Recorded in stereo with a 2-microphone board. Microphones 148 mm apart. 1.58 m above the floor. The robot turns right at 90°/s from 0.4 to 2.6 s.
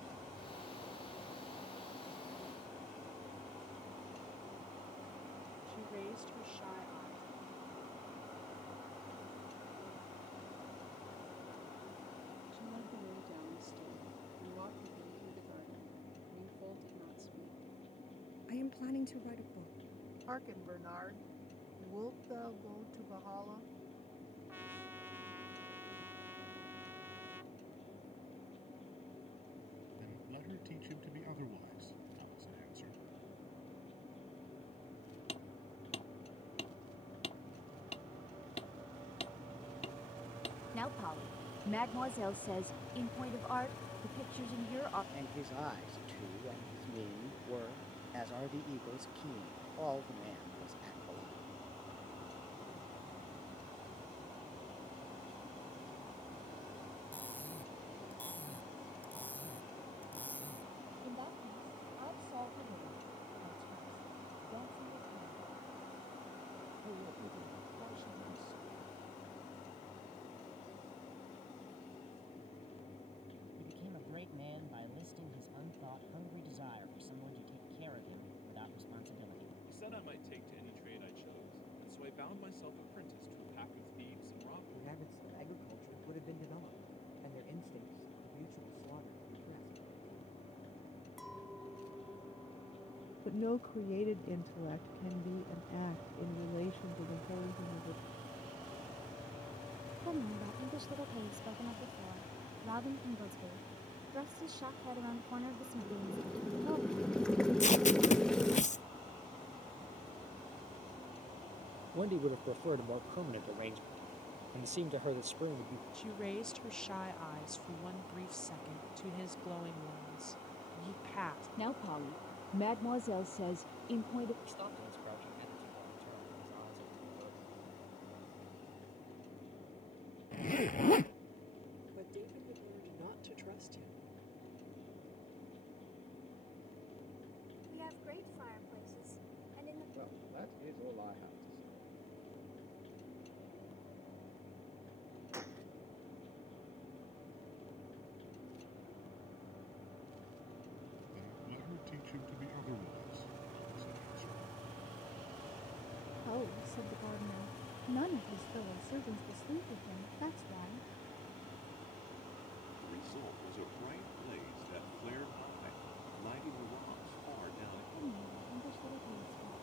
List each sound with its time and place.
5.7 s a woman speaking: 10° right (ahead or behind)
12.5 s a woman speaking: 40° right (ahead or behind)
18.5 s a woman speaking: 85° left
20.3 s a woman speaking: 20° right (ahead or behind)
24.5 s a trumpet: 15° right (ahead or behind)
30.0 s a man speaking: 85° right
35.3 s hammering: 50° left (ahead or behind)
40.7 s a woman speaking: 10° left (ahead or behind)
45.1 s a man speaking: 5° right (ahead or behind)
57.1 s cutlery clinking: 10° left (ahead or behind)
61.0 s a woman speaking: 30° right (ahead or behind)
66.8 s a man speaking: 30° right (ahead or behind)
73.6 s a man speaking: 40° right (ahead or behind)
79.7 s a man speaking: 80° left
84.7 s a man speaking: 60° left (ahead or behind)
91.2 s a clink: centre (ahead or behind)
93.2 s a woman speaking: 50° left (ahead or behind)
100.0 s a woman speaking: 25° right (ahead or behind)
105.8 s boiling: 5° left (ahead or behind)
107.6 s tape being pulled: 55° left (ahead or behind)
111.9 s a man speaking: 50° right (ahead or behind)
115.9 s a woman speaking: 5° left (ahead or behind)
121.6 s a woman speaking: 40° left (ahead or behind)
124.4 s a man speaking: 50° right (ahead or behind)
130.3 s a zipper: 65° left (ahead or behind)
131.9 s a woman speaking: 85° right
137.7 s a woman speaking: 20° right (ahead or behind)
139.9 s a man speaking: 70° right (ahead or behind)
145.3 s a gunshot: 15° right (ahead or behind)
151.1 s a man speaking: 90° right
156.2 s a woman speaking: 55° left (ahead or behind)
162.8 s a man speaking: 80° left
167.9 s a woman speaking: 55° left (ahead or behind)